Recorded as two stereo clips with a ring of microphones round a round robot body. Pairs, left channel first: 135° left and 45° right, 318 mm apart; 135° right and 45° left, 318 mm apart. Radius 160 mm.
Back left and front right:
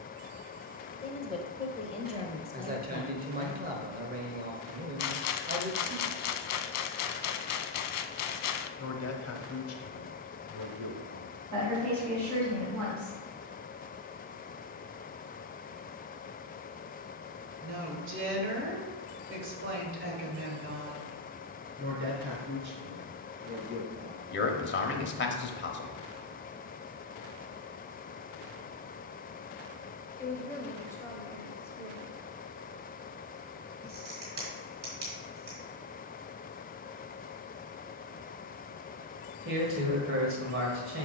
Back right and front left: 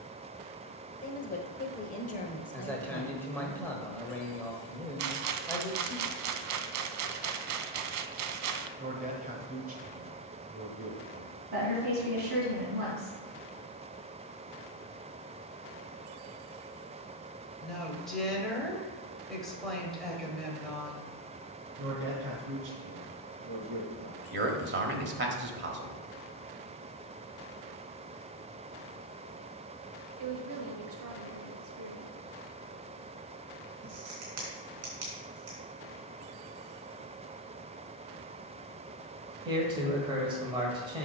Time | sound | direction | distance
1.0 | a woman speaking | 170° right | 1.1 m
2.5 | a man speaking | 60° right | 1.2 m
5.0 | a rattle | 90° left | 0.5 m
8.8 | a man speaking | 105° left | 1.4 m
11.5 | a woman speaking | 15° right | 3 m
17.6 | a woman speaking | 50° right | 1.7 m
21.8 | a man speaking | 15° left | 3.5 m
24.3 | a man speaking | 90° left | 1.2 m
30.2 | a woman speaking | 55° left | 1.3 m
33.8 | a crack | 15° left | 3.5 m
39.5 | a man speaking | 20° right | 1.7 m